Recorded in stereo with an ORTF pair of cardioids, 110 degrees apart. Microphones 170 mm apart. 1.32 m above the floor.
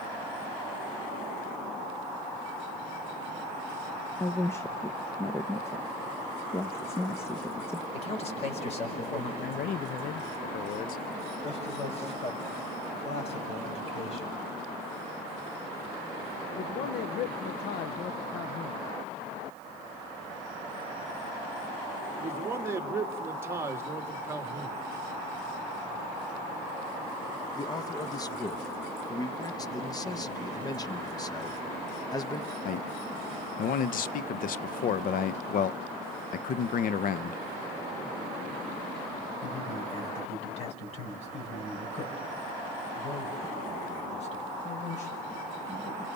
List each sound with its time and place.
4.2 s a woman speaking: 15° left, 0.9 m
7.9 s a man speaking: 40° left, 6.5 m
9.4 s a man speaking: 60° left, 0.6 m
11.4 s a man speaking: 35° left, 7.5 m
16.5 s a man speaking: 70° left, 0.9 m
22.2 s a man speaking: 15° right, 2.5 m
27.6 s a man speaking: 25° left, 1.2 m
32.6 s a man speaking: 55° left, 0.9 m
39.4 s a man speaking: 40° left, 8 m
44.6 s a woman speaking: 45° left, 7 m